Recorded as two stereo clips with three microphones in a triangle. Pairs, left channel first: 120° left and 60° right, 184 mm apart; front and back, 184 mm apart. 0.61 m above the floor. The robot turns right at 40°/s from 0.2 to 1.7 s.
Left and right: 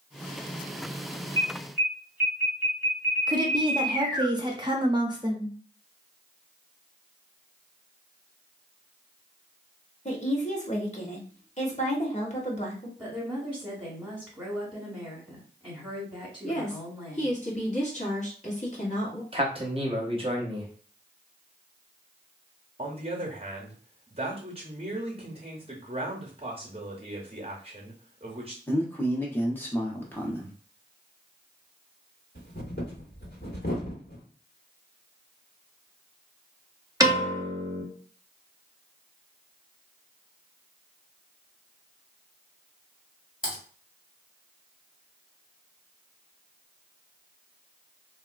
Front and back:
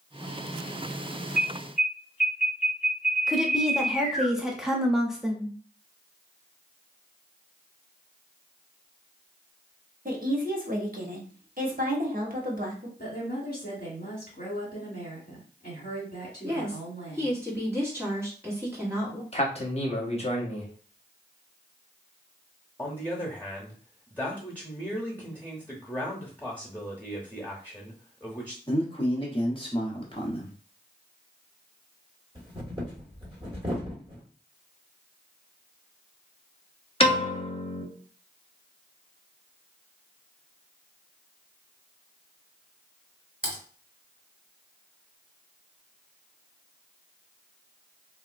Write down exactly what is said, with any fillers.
Could it be that Heracles had come amongst them? The easiest way to get it is by the help of the black woman. But their mother said they must grow up in America and hurry back to yes, their own land. He is to be discharged as he cannot. Captain Nemo rejoined me. On the other hand, that which merely contains the ground of possibility of the action of which... And the Queen again smiled upon them.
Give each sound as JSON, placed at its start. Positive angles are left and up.
{"t": 1.4, "sound": "an alarm", "azimuth_deg": 0, "distance_m": 0.9}
{"t": 3.3, "sound": "a woman speaking", "azimuth_deg": -95, "distance_m": 0.7}
{"t": 10.1, "sound": "a woman speaking", "azimuth_deg": 160, "distance_m": 1.0}
{"t": 13.0, "sound": "a woman speaking", "azimuth_deg": 25, "distance_m": 1.4}
{"t": 16.4, "sound": "a woman speaking", "azimuth_deg": 110, "distance_m": 1.3}
{"t": 19.3, "sound": "a man speaking", "azimuth_deg": -25, "distance_m": 0.9}
{"t": 22.8, "sound": "a man speaking", "azimuth_deg": -75, "distance_m": 0.8}
{"t": 28.7, "sound": "a man speaking", "azimuth_deg": 45, "distance_m": 1.0}
{"t": 32.4, "sound": "breathing", "azimuth_deg": 120, "distance_m": 1.3}
{"t": 37.0, "sound": "a piano", "azimuth_deg": -5, "distance_m": 0.9}
{"t": 43.4, "sound": "typing on a keyboard", "azimuth_deg": 160, "distance_m": 1.2}